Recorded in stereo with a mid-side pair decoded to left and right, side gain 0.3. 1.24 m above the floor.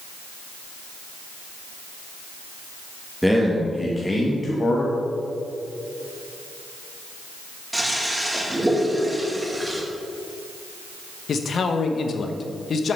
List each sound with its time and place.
3.2 s a man speaking: straight ahead, 1.8 m; by 4.9 s 45° left, 1.9 m
7.7 s a toilet flushing: 10° right, 2 m
11.3 s a man speaking: 65° left, 1.0 m